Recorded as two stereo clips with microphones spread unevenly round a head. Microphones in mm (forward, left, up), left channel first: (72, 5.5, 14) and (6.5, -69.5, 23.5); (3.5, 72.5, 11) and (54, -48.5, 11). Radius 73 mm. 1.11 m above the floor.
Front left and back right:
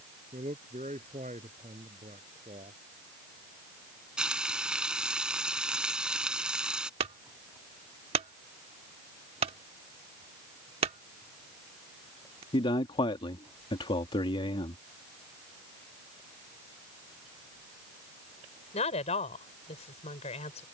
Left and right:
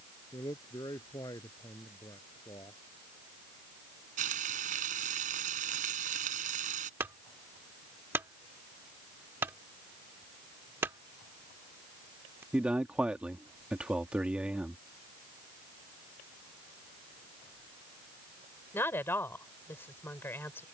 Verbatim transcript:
They look very white upon the black cloth. He died quietly at twelve thirty a m Not at all, Missus Munger answered.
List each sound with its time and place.
0.3 s a man speaking: 175° right
4.2 s frying: 50° right
7.0 s a clunk: 140° right
12.5 s a man speaking: 15° left
18.7 s a woman speaking: 40° left